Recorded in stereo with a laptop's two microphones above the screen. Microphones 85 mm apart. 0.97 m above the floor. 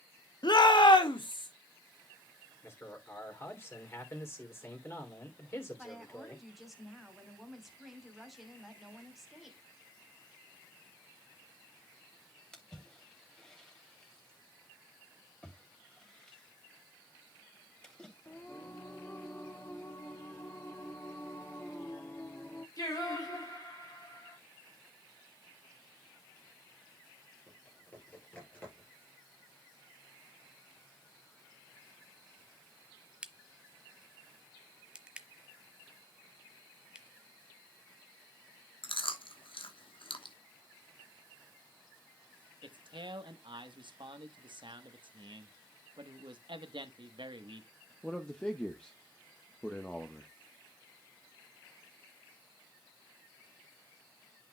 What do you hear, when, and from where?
0.4 s a shout: 55° left (ahead or behind), 1.2 m; by 1.5 s 70° left (ahead or behind), 2.5 m
2.6 s a man speaking: 30° left (ahead or behind), 3 m
5.8 s a woman speaking: 5° right (ahead or behind), 3 m
12.5 s a splash: 10° left (ahead or behind), 2.5 m
18.2 s singing: 25° left (ahead or behind), 0.9 m
22.8 s singing: 45° left (ahead or behind), 3 m
27.5 s typing on a keyboard: 15° left (ahead or behind), 5 m
33.2 s a crack: 10° right (ahead or behind), 0.9 m
38.8 s chewing: 85° left, 1.1 m
42.6 s a man speaking: 70° right (ahead or behind), 1.2 m
48.0 s a man speaking: 10° left (ahead or behind), 1.0 m